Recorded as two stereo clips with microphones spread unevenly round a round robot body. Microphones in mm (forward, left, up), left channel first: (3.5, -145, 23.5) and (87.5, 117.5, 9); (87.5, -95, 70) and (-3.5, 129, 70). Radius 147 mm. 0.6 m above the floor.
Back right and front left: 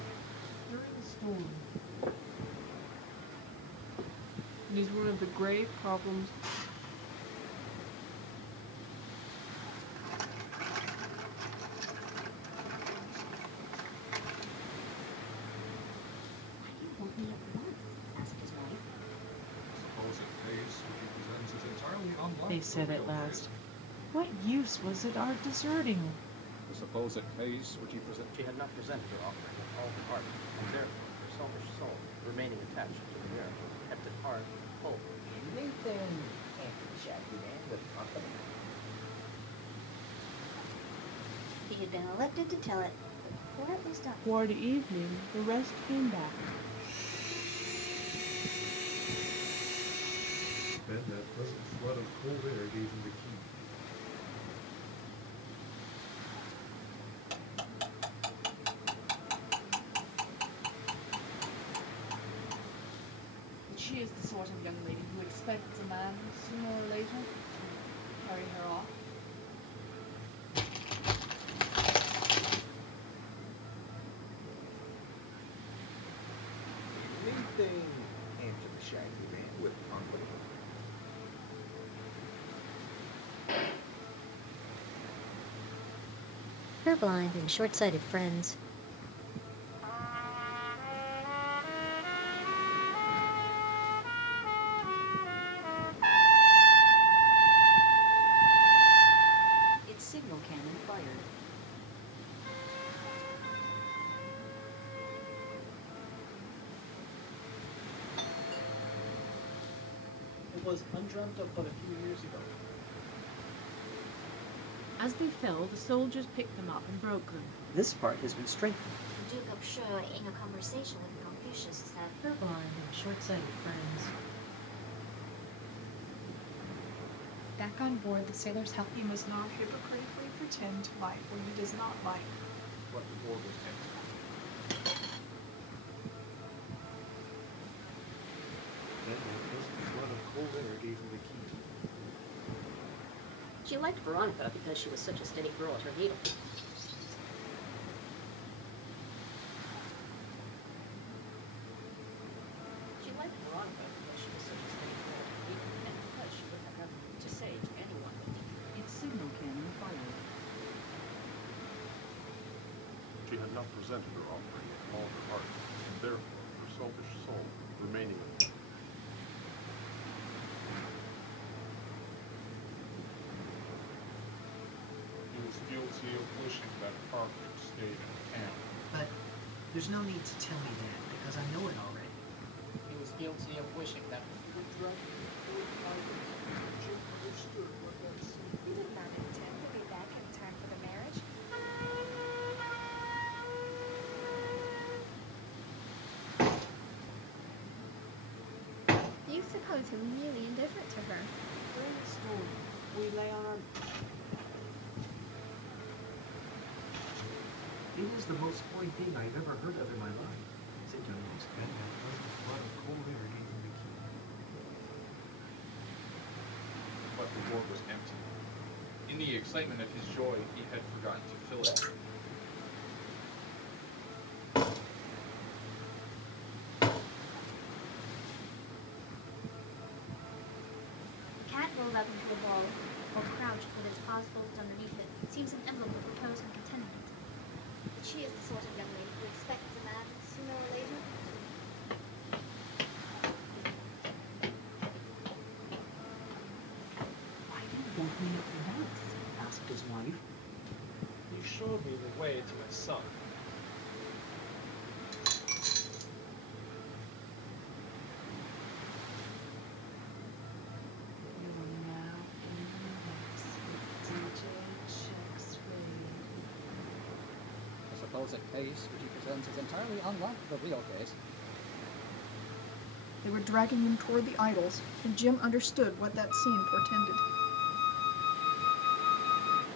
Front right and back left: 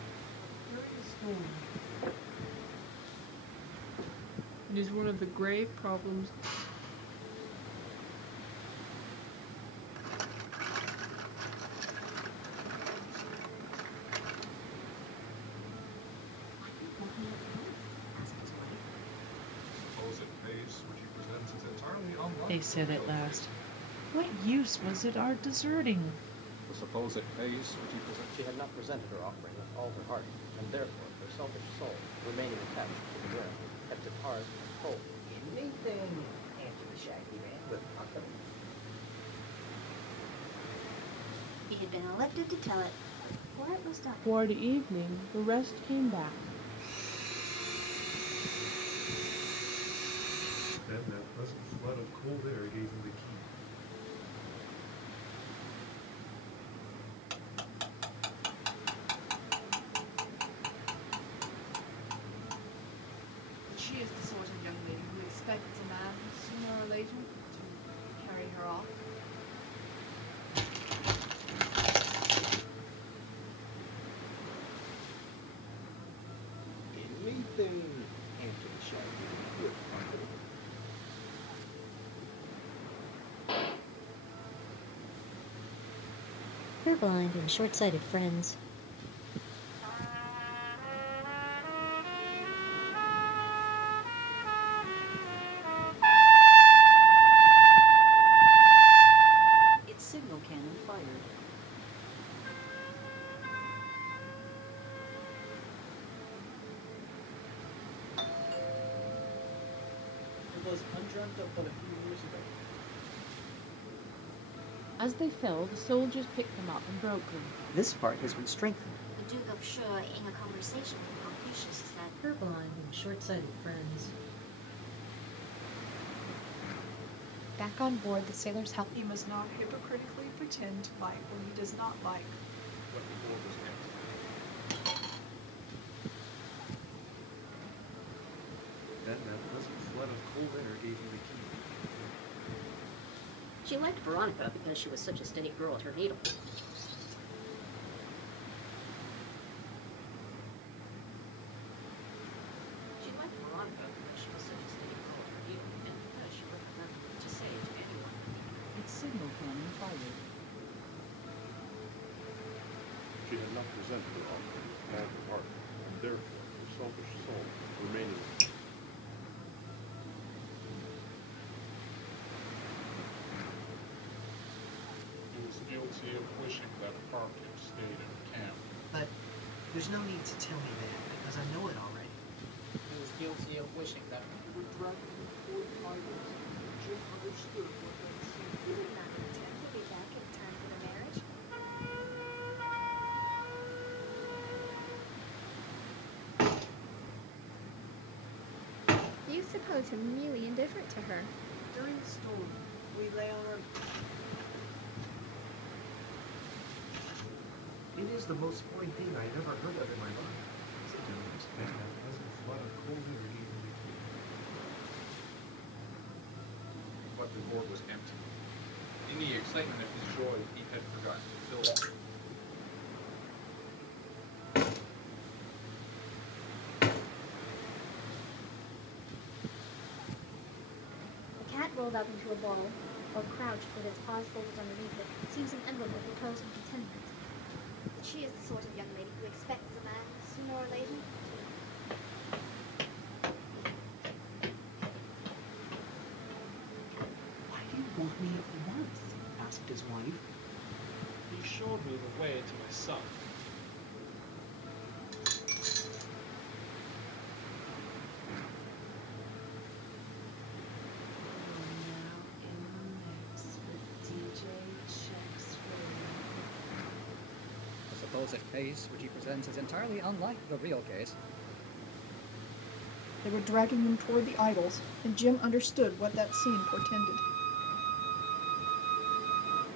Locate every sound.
0.7 s a woman speaking: 175° left, 3 m
2.0 s footsteps: 145° left, 4.5 m; by 4.1 s 160° left, 4 m
4.7 s a woman speaking: 90° left, 1.0 m
6.4 s an explosion: 160° left, 5 m
10.0 s a rattle: 100° left, 0.9 m
16.6 s a woman speaking: 145° left, 3.5 m
19.7 s a man speaking: 125° left, 3.5 m
22.5 s a woman speaking: 145° left, 0.9 m
26.7 s a man speaking: 75° left, 1.0 m
28.3 s a man speaking: 40° left, 1.4 m
35.3 s a man speaking: 165° left, 3.5 m
41.7 s a woman speaking: 130° left, 2 m
44.2 s a woman speaking: 70° left, 0.8 m
46.8 s a blender: 145° left, 2.5 m
50.9 s a man speaking: 130° left, 5 m
57.3 s cutlery clinking: 140° left, 4.5 m
63.7 s a woman speaking: 145° left, 3.5 m
70.5 s a crack: straight behind, 1.0 m
76.9 s a man speaking: 125° right, 1.7 m
83.5 s a gunshot: 100° right, 1.0 m
86.8 s a woman speaking: 10° right, 0.9 m
89.8 s a trumpet: 165° left, 3.5 m
96.0 s a trumpet: 120° left, 1.0 m
99.9 s a woman speaking: straight behind, 2.5 m
102.4 s a flute: 160° right, 1.3 m
108.2 s a doorbell: 130° left, 4 m
110.5 s a man speaking: 160° left, 4 m
115.0 s a woman speaking: 40° left, 0.9 m
117.7 s a man speaking: 5° left, 0.9 m
119.2 s a woman speaking: 130° left, 2.5 m
122.2 s a woman speaking: 100° left, 1.8 m
127.6 s a woman speaking: 160° right, 1.3 m
128.9 s a woman speaking: 105° left, 2 m
132.9 s a man speaking: 150° left, 2.0 m
134.7 s a dropped coin: 125° left, 1.2 m
139.1 s a man speaking: 130° left, 1.3 m
143.7 s a woman speaking: 110° left, 1.5 m
146.2 s cutlery clinking: 160° left, 4.5 m
153.0 s a woman speaking: 135° left, 2 m
158.8 s a woman speaking: 160° left, 1.1 m
163.3 s a man speaking: 65° left, 1.2 m
168.4 s dripping: 140° left, 1.1 m
175.3 s a man speaking: 170° left, 3.5 m
178.9 s a man speaking: 115° left, 3 m
182.9 s a man speaking: 165° left, 3.5 m
184.4 s a woman speaking: 160° right, 2 m
188.7 s a woman speaking: 95° left, 1.6 m
191.5 s a flute: 165° left, 3 m
196.4 s a door slam: 130° left, 1.4 m
199.3 s a woman speaking: 90° left, 0.8 m
201.7 s a woman speaking: 140° left, 3 m
203.7 s a splash: 110° left, 1.7 m
207.9 s a man speaking: 105° left, 2 m
211.6 s a man speaking: 125° right, 1.9 m
217.2 s a man speaking: 160° left, 3.5 m
221.6 s dripping: 150° left, 4 m
224.6 s a door slam: 35° right, 0.9 m
231.4 s a woman speaking: 145° right, 1.8 m
238.0 s a woman speaking: 175° left, 2.5 m
241.9 s footsteps: 160° right, 2 m; by 247.4 s 160° left, 4 m
247.5 s a woman speaking: 170° left, 1.9 m
251.3 s a man speaking: 170° left, 2 m
255.1 s a dropped coin: 75° left, 0.6 m
261.4 s a woman speaking: 110° left, 2 m
267.9 s a man speaking: 130° left, 0.7 m
273.2 s a woman speaking: 110° right, 0.8 m
276.3 s a flute: 135° right, 1.0 m